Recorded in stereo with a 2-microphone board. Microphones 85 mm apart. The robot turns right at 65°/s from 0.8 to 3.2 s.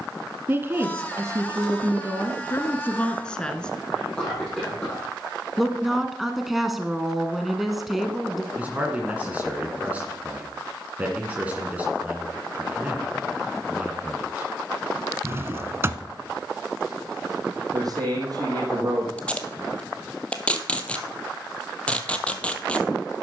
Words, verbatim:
Make haste, as he threw open the door. Colonel Savant says, "Look not at the casserole when it is tabled." It is hardly necessary for us to think that interest and discipline are connected, not opposed. The sage he in the road.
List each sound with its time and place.
0.5 s a woman speaking: 130° right, 1.3 m; by 2.4 s 25° right, 1.3 m
2.5 s a woman speaking: 115° left, 1.3 m; by 3.7 s 160° left, 1.3 m
3.9 s whispering: 10° left (ahead or behind), 7 m
5.6 s a woman speaking: centre (ahead or behind), 1.0 m
8.5 s a man speaking: 15° right (ahead or behind), 1.9 m
15.2 s a drawer: 30° right (ahead or behind), 0.9 m
17.7 s a man speaking: 50° right (ahead or behind), 4 m
19.2 s tape being pulled: 15° left (ahead or behind), 1.2 m